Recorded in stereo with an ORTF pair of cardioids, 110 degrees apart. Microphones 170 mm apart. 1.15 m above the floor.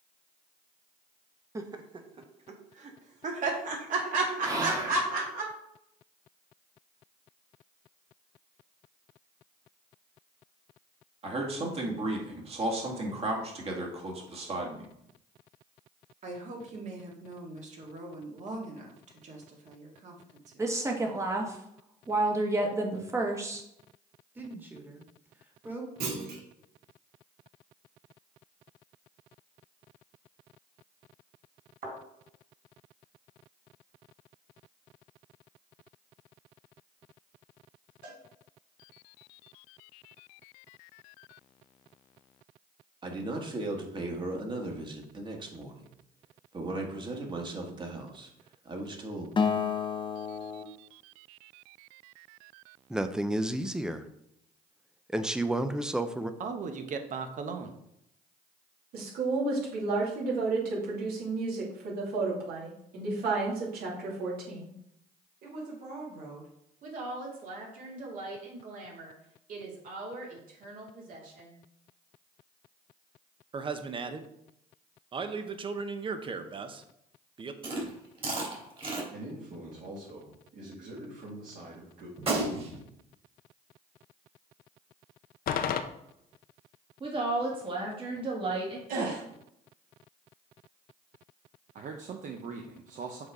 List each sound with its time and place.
1.6 s laughter: 20° right, 1.0 m; by 5.4 s 60° right, 3.5 m
4.4 s whispering: 20° right, 1.7 m
11.2 s a man speaking: 40° right, 2 m
16.2 s a woman speaking: 45° right, 1.9 m
20.6 s a woman speaking: 20° right, 1.4 m
24.4 s a woman speaking: 10° right, 1.7 m
26.0 s a clunk: 65° right, 2 m
31.8 s a thud: 60° right, 4 m
38.0 s a cowbell: 70° right, 3.5 m
43.0 s a man speaking: 30° right, 1.6 m
49.4 s a guitar: 30° left, 0.8 m
52.9 s a man speaking: 5° right, 0.5 m
56.4 s a man speaking: 50° right, 1.0 m
58.9 s a woman speaking: 70° right, 2.5 m
65.4 s a woman speaking: 65° right, 3 m
66.8 s a woman speaking: 55° right, 2.5 m
73.5 s a man speaking: 30° right, 0.8 m
77.6 s chewing: 35° right, 3 m
79.1 s a man speaking: 55° right, 2.5 m
82.2 s a gunshot: 35° right, 3 m
85.5 s a door slam: 60° left, 0.6 m
87.0 s a woman speaking: 35° right, 1.9 m
88.9 s a gasp: 65° right, 3 m
91.8 s a man speaking: 50° right, 0.8 m